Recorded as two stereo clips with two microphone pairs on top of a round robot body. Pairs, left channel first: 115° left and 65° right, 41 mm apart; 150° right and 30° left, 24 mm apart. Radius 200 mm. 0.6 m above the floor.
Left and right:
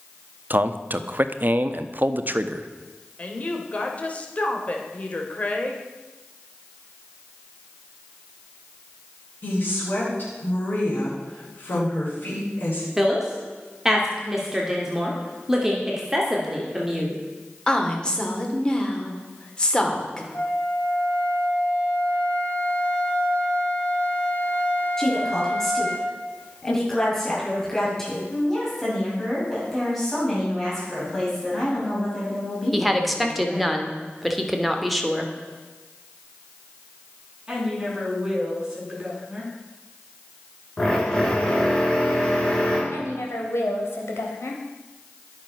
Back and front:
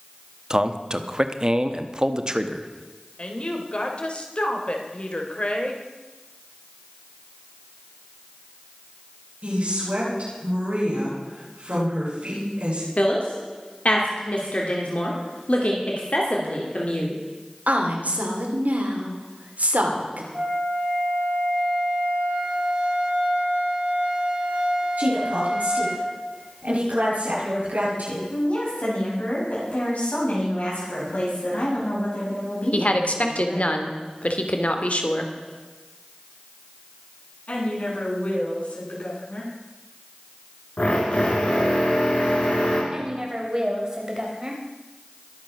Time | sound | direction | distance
0.5 | a man speaking | 30° right | 1.2 m
3.2 | a woman speaking | 175° left | 3 m
9.4 | a woman speaking | 70° left | 10 m
13.0 | a woman speaking | 140° right | 3 m
17.7 | a woman speaking | 45° left | 3 m
20.3 | a flute | 75° left | 8.5 m
25.0 | a woman speaking | 35° left | 8.5 m
28.3 | a woman speaking | 160° right | 6 m
32.7 | a woman speaking | 155° right | 2.5 m
37.5 | a woman speaking | 135° right | 10 m
40.8 | a drill | 170° right | 5 m
42.9 | a woman speaking | 95° left | 3.5 m